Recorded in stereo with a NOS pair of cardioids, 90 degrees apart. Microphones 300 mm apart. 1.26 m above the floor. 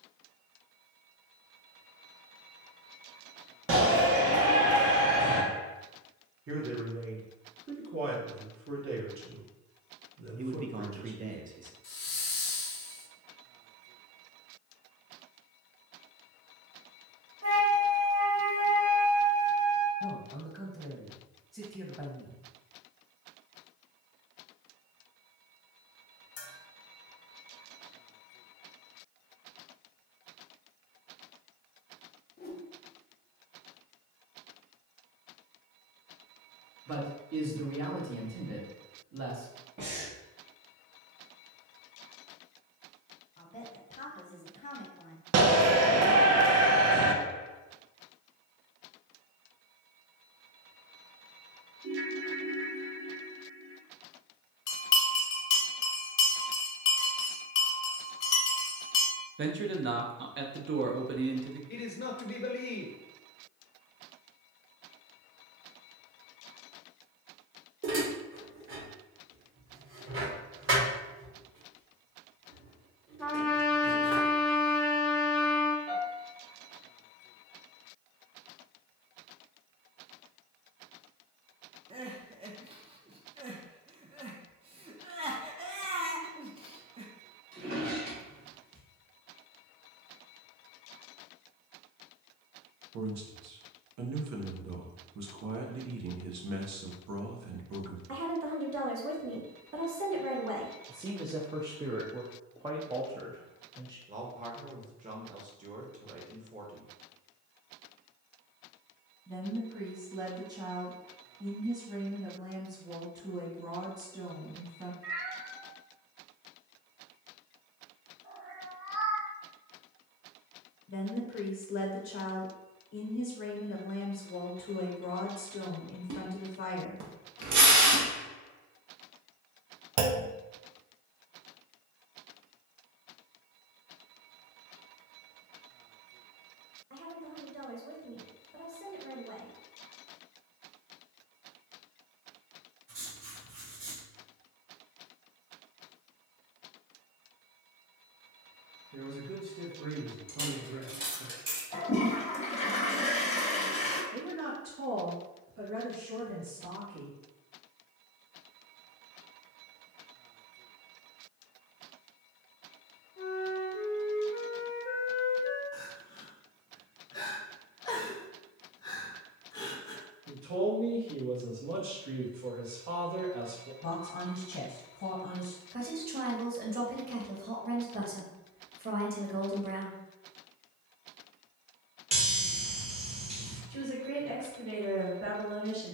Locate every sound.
3.7 s a shout: 45° right, 1.0 m; by 5.4 s 60° right, 1.9 m
6.5 s a man speaking: 45° right, 1.1 m
10.4 s a man speaking: 30° right, 0.6 m
11.8 s a hiss: 60° left, 0.9 m
17.4 s a flute: 50° right, 1.4 m
20.0 s a man speaking: 10° right, 1.1 m
26.4 s a bell: 50° left, 0.9 m
32.4 s a whoosh: 35° left, 0.5 m
36.9 s a man speaking: 60° right, 1.4 m
39.8 s breathing: 35° right, 1.6 m
43.4 s a woman speaking: 25° left, 0.9 m
45.3 s a shout: 60° right, 0.6 m
51.8 s a ringtone: 50° right, 0.7 m
54.7 s a bell: 65° left, 1.1 m
59.4 s a man speaking: 40° right, 0.7 m
61.7 s a man speaking: 35° left, 0.8 m
67.8 s dishes clattering: 45° right, 1.4 m
73.2 s a trumpet: straight ahead, 0.6 m
75.9 s a piano: 55° right, 1.9 m
81.9 s crying: 20° right, 0.7 m
87.5 s a drawer: 50° right, 1.9 m
92.9 s a man speaking: 70° right, 0.8 m
98.1 s a woman speaking: 50° right, 1.3 m
100.9 s a man speaking: 15° right, 0.6 m
104.1 s a man speaking: 25° right, 1.1 m
109.3 s a woman speaking: 25° right, 1.3 m
115.0 s a cat meowing: 40° right, 1.4 m
120.9 s a woman speaking: 60° left, 1.0 m
126.1 s a splash: 70° right, 0.8 m
130.0 s a clunk: 70° right, 0.5 m
136.9 s a woman speaking: 35° right, 1.3 m
142.9 s writing: 55° right, 2.0 m
148.9 s a man speaking: 65° right, 0.9 m
150.3 s a dropped coin: 30° right, 1.6 m
151.7 s a toilet flushing: 20° left, 0.9 m
154.1 s a woman speaking: 65° right, 1.3 m
163.2 s a flute: 45° left, 0.9 m
165.7 s crying: 15° left, 0.7 m
170.3 s a man speaking: 65° right, 1.3 m
173.8 s a woman speaking: 60° left, 1.1 m
175.7 s a woman speaking: 30° right, 1.3 m
182.1 s a chime: 20° right, 1.0 m
183.7 s a woman speaking: 50° right, 1.7 m